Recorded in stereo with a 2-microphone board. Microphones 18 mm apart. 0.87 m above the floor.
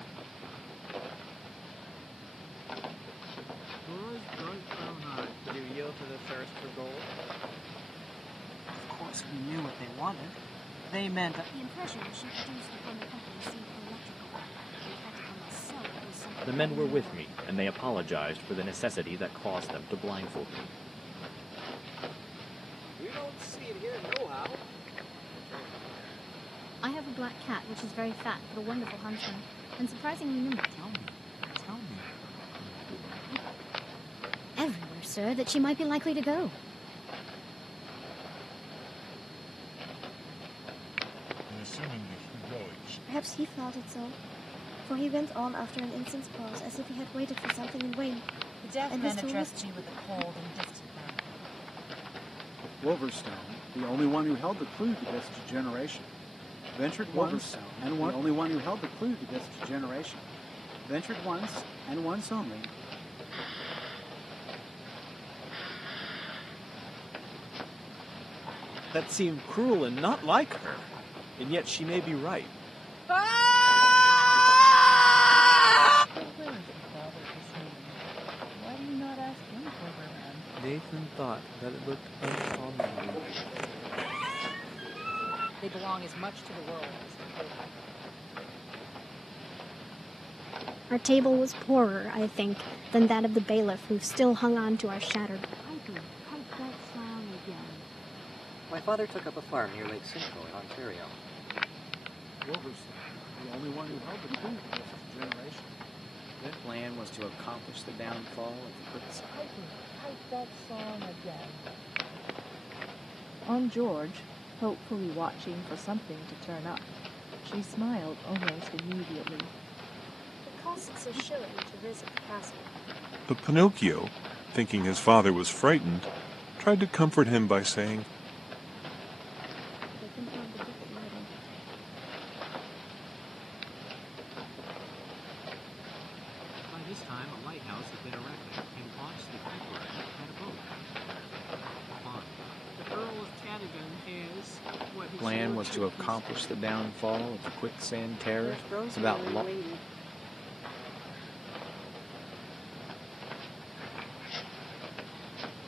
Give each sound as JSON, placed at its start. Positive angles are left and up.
{"t": 3.9, "sound": "a man speaking", "side_deg": 20}
{"t": 5.5, "sound": "a man speaking", "side_deg": 0}
{"t": 8.8, "sound": "a woman speaking", "side_deg": 70}
{"t": 11.5, "sound": "a woman speaking", "side_deg": -50}
{"t": 16.5, "sound": "a man speaking", "side_deg": 0}
{"t": 23.0, "sound": "a man speaking", "side_deg": -70}
{"t": 26.8, "sound": "a woman speaking", "side_deg": -20}
{"t": 30.7, "sound": "a man speaking", "side_deg": -45}
{"t": 34.6, "sound": "a woman speaking", "side_deg": -30}
{"t": 41.5, "sound": "a man speaking", "side_deg": 60}
{"t": 43.1, "sound": "a woman speaking", "side_deg": -50}
{"t": 48.6, "sound": "a woman speaking", "side_deg": -60}
{"t": 52.8, "sound": "a man speaking", "side_deg": 55}
{"t": 57.1, "sound": "a man speaking", "side_deg": -60}
{"t": 63.2, "sound": "dishes clattering", "side_deg": -25}
{"t": 68.9, "sound": "a man speaking", "side_deg": -55}
{"t": 73.1, "sound": "a shout", "side_deg": 60}
{"t": 76.2, "sound": "a woman speaking", "side_deg": 45}
{"t": 80.6, "sound": "a man speaking", "side_deg": 5}
{"t": 82.2, "sound": "a squeak", "side_deg": -25}
{"t": 85.6, "sound": "a woman speaking", "side_deg": -30}
{"t": 90.9, "sound": "a woman speaking", "side_deg": -25}
{"t": 95.6, "sound": "a woman speaking", "side_deg": -50}
{"t": 98.7, "sound": "a man speaking", "side_deg": 70}
{"t": 102.5, "sound": "a man speaking", "side_deg": 5}
{"t": 106.6, "sound": "a man speaking", "side_deg": 25}
{"t": 109.3, "sound": "a woman speaking", "side_deg": -75}
{"t": 113.5, "sound": "a woman speaking", "side_deg": -5}
{"t": 120.5, "sound": "a woman speaking", "side_deg": -25}
{"t": 123.3, "sound": "a man speaking", "side_deg": -20}
{"t": 129.9, "sound": "a woman speaking", "side_deg": 65}
{"t": 136.6, "sound": "a man speaking", "side_deg": -60}
{"t": 142.8, "sound": "a woman speaking", "side_deg": 0}
{"t": 145.2, "sound": "a man speaking", "side_deg": 50}
{"t": 148.4, "sound": "a woman speaking", "side_deg": -5}